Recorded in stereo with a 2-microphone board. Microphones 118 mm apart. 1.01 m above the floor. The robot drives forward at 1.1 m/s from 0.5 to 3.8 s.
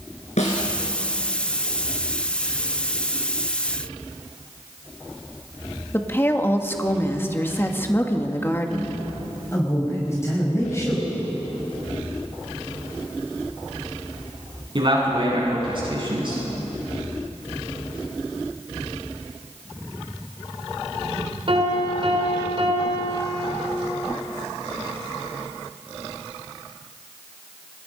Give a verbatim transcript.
The pale old schoolmaster sat smoking in the garden. Amore di damnation. He laughed away my protestations.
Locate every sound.
0.4 s a snare drum: 75° left (ahead or behind), 6 m
5.9 s a woman speaking: 20° left (ahead or behind), 1.9 m
9.5 s a man speaking: 25° left (ahead or behind), 4.5 m
14.8 s a man speaking: 45° right (ahead or behind), 9 m
21.5 s a piano: 50° right (ahead or behind), 4.5 m